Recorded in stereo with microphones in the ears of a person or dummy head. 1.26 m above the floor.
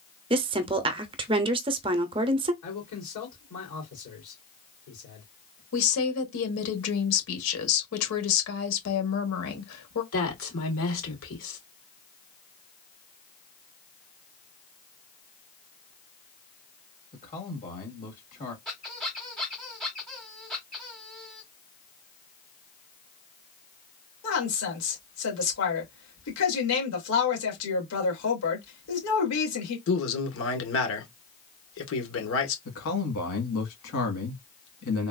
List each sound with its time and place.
0.3 s a woman speaking: 25° right (ahead or behind), 0.6 m
2.6 s a man speaking: 75° left (ahead or behind), 2.5 m
5.7 s a woman speaking: 80° left, 1.3 m
10.1 s a woman speaking: 75° left (ahead or behind), 2.5 m
17.1 s a man speaking: 45° left (ahead or behind), 1.7 m
18.6 s a squeak: 5° left (ahead or behind), 1.2 m
24.2 s a woman speaking: 80° left, 2 m
29.9 s a man speaking: 70° left (ahead or behind), 1.4 m
32.6 s a man speaking: 75° left (ahead or behind), 1.7 m